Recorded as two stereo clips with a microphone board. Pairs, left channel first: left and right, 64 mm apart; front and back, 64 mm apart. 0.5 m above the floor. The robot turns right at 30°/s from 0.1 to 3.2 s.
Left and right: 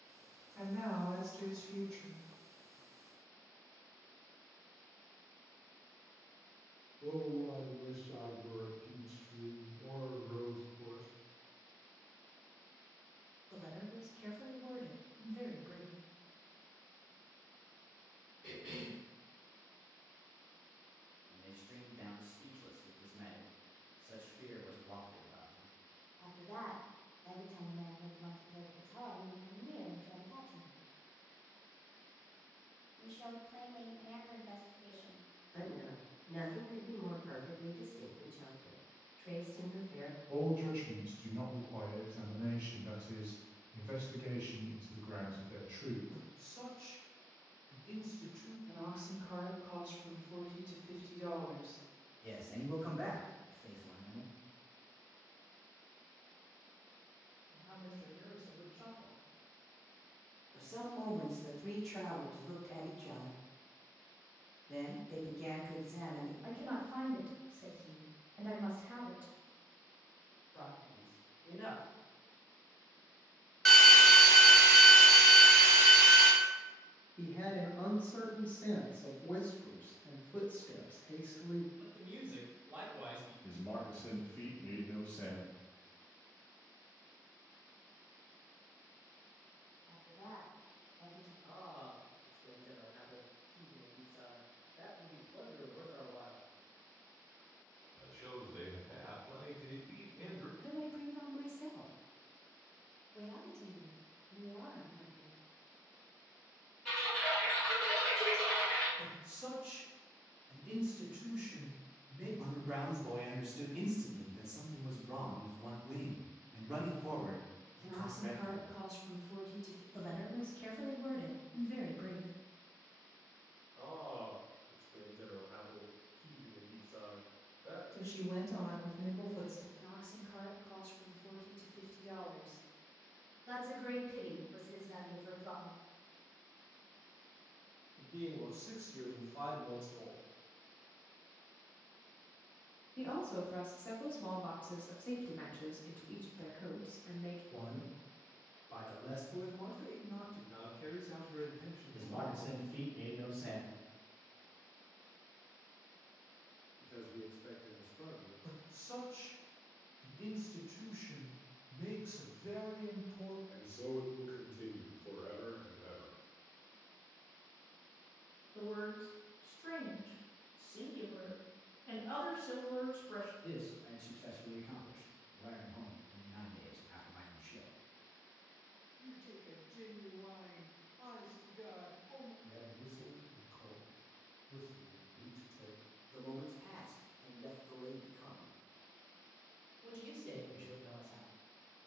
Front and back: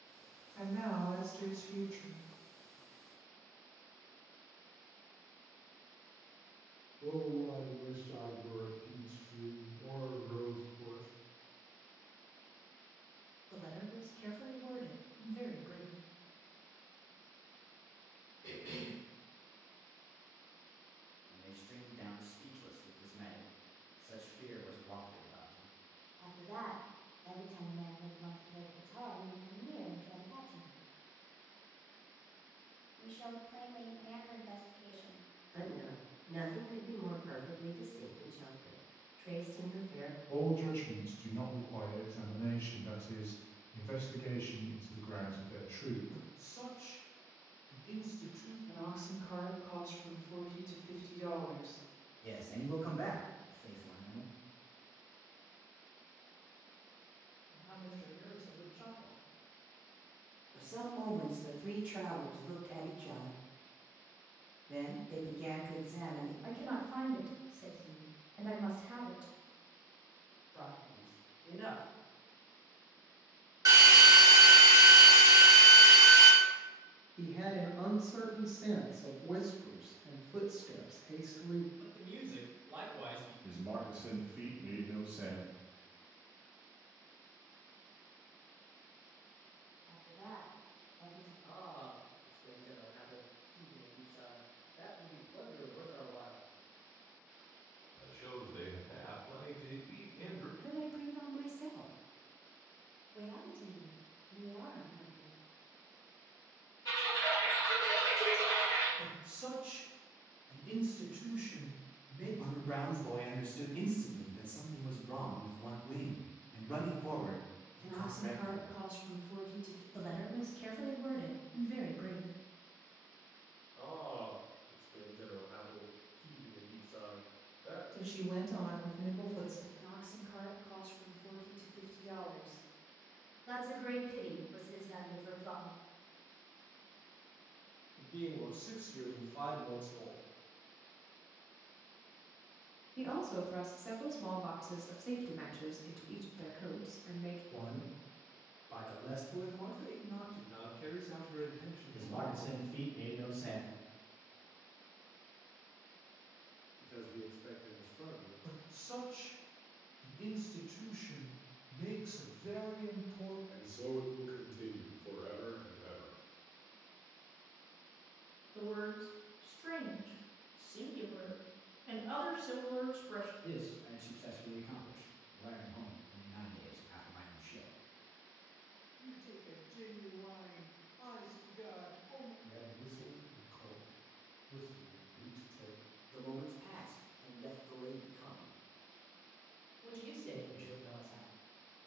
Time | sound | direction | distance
0.6 | a woman speaking | 30° right | 1.3 m
7.0 | a man speaking | 175° right | 0.9 m
13.5 | a woman speaking | 20° right | 0.8 m
18.4 | a cough | 5° right | 1.8 m
21.3 | a man speaking | 95° right | 0.8 m
26.2 | a woman speaking | 140° left | 1.0 m
33.0 | a woman speaking | 15° left | 1.0 m
35.5 | a woman speaking | 145° left | 1.4 m
40.3 | a man speaking | 15° right | 2.0 m
46.1 | a man speaking | 5° left | 1.8 m
48.7 | a woman speaking | 30° right | 1.8 m
52.2 | a man speaking | straight ahead | 1.6 m
57.5 | a woman speaking | 30° right | 0.9 m
60.5 | a woman speaking | 165° left | 0.9 m
66.4 | a woman speaking | 120° right | 0.8 m
70.5 | a man speaking | 45° left | 1.5 m
73.7 | a drill | 170° left | 0.8 m
77.2 | a woman speaking | 95° left | 0.8 m
81.8 | a man speaking | 145° right | 0.8 m
83.4 | a man speaking | 135° left | 0.7 m
89.9 | a woman speaking | 70° left | 1.2 m
91.4 | a man speaking | 10° left | 1.5 m
97.9 | a man speaking | straight ahead | 1.9 m
100.6 | a woman speaking | 100° left | 0.9 m
103.1 | a woman speaking | 160° left | 0.8 m
106.8 | typing on a keyboard | 5° left | 1.5 m
109.0 | a man speaking | 135° right | 1.0 m
112.4 | a man speaking | 30° right | 0.7 m
117.8 | a woman speaking | 165° right | 0.8 m
119.9 | a woman speaking | 50° left | 0.8 m
123.8 | a man speaking | 30° right | 1.3 m
127.9 | a woman speaking | 90° left | 1.2 m
129.8 | a woman speaking | 30° left | 1.1 m
133.5 | a woman speaking | 80° right | 0.9 m
138.0 | a man speaking | 45° right | 1.7 m
143.0 | a woman speaking | 80° left | 0.8 m
147.5 | a man speaking | 55° left | 1.4 m
149.3 | a man speaking | 65° left | 0.8 m
151.9 | a man speaking | 30° right | 1.4 m
156.8 | a man speaking | 65° left | 0.9 m
158.4 | a man speaking | 70° left | 1.5 m
163.5 | a man speaking | 110° left | 1.4 m
168.6 | a woman speaking | 135° left | 1.2 m
173.4 | a man speaking | 10° left | 1.9 m
179.0 | a woman speaking | 15° right | 1.0 m
182.4 | a man speaking | 60° left | 1.2 m
186.1 | a man speaking | 165° right | 1.5 m
189.8 | a woman speaking | 35° right | 1.1 m